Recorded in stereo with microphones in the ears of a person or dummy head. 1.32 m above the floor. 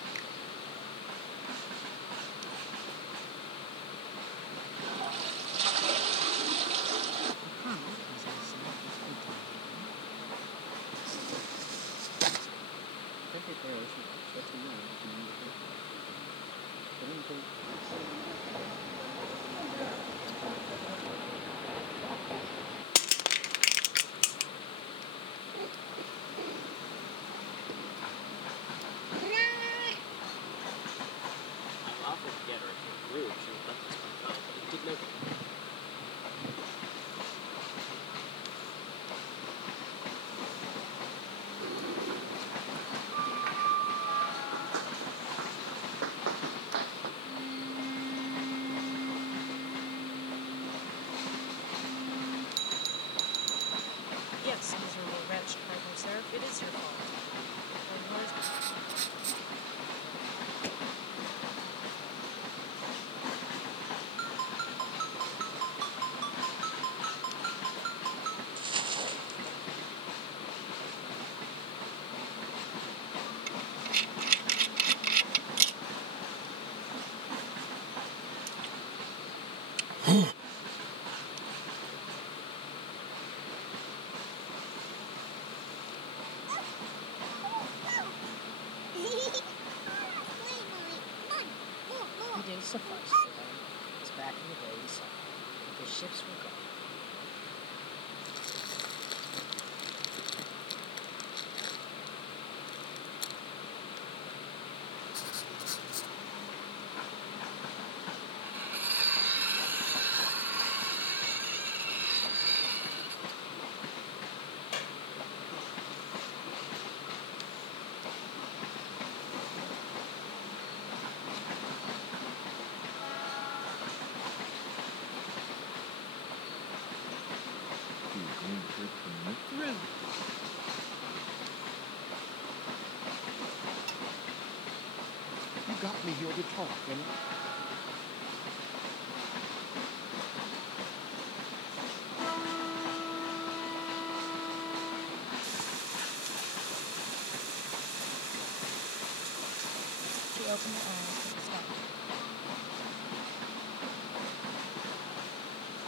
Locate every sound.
0.1 s a finger snap: 20° right (ahead or behind)
4.8 s a toilet flushing: 35° right (ahead or behind)
7.4 s a man speaking: 65° right (ahead or behind)
10.9 s tearing paper: 45° right (ahead or behind)
13.2 s a man speaking: 35° right (ahead or behind)
17.5 s footsteps: 15° right (ahead or behind); by 22.9 s 5° right (ahead or behind)
22.9 s crushing: 45° left (ahead or behind)
25.5 s a cat meowing: 50° right (ahead or behind)
31.9 s a man speaking: 25° left (ahead or behind)
35.2 s a crack: 50° right (ahead or behind)
41.6 s a sliding door: 60° right (ahead or behind)
44.4 s running footsteps: 70° right (ahead or behind); by 47.1 s 55° right (ahead or behind)
47.2 s a violin: 45° right (ahead or behind)
52.6 s a bell: 60° right (ahead or behind)
54.4 s a woman speaking: 55° left (ahead or behind)
58.4 s writing: 40° right (ahead or behind)
60.6 s a pop: 10° left (ahead or behind)
64.2 s a ringtone: 70° right (ahead or behind)
68.6 s crumpling: 20° right (ahead or behind)
73.5 s breathing: 45° right (ahead or behind)
86.5 s a child speaking: 35° right (ahead or behind)
92.3 s a man speaking: 5° left (ahead or behind)
98.2 s crumpling: 25° left (ahead or behind)
105.1 s writing: 45° left (ahead or behind)
108.4 s cutlery clinking: 15° right (ahead or behind)
114.7 s a clap: 50° left (ahead or behind)
128.1 s a man speaking: 5° right (ahead or behind)
129.5 s a woman speaking: 5° right (ahead or behind)
133.9 s dishes clattering: 55° right (ahead or behind)
135.7 s a man speaking: 5° right (ahead or behind)
142.2 s a flute: 5° left (ahead or behind)
145.4 s frying: 65° right (ahead or behind)
150.3 s a woman speaking: 40° right (ahead or behind)